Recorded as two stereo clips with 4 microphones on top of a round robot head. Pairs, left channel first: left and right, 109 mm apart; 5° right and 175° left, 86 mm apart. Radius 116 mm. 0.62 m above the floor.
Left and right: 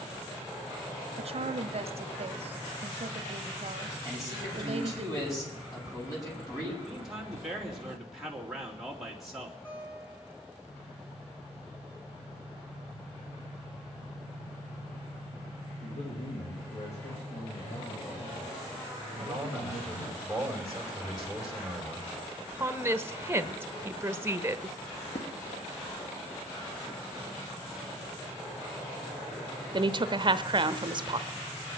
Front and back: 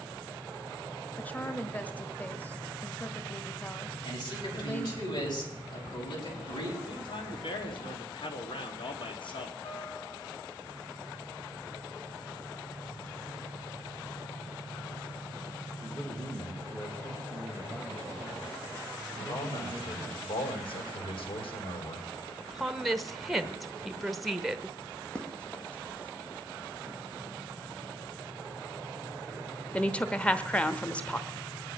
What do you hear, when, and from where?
1.2 s a woman speaking: 80° right, 1.1 m
4.0 s a man speaking: 25° left, 6.5 m
6.8 s a man speaking: 5° right, 3 m
9.7 s a guitar: 10° left, 3.5 m
15.8 s a man speaking: 70° left, 3 m
19.2 s a man speaking: straight ahead, 3 m
22.4 s a woman speaking: 100° right, 1.1 m
25.1 s running footsteps: 70° left, 1.9 m; by 27.0 s 60° left, 3 m
29.7 s a woman speaking: 80° right, 1.1 m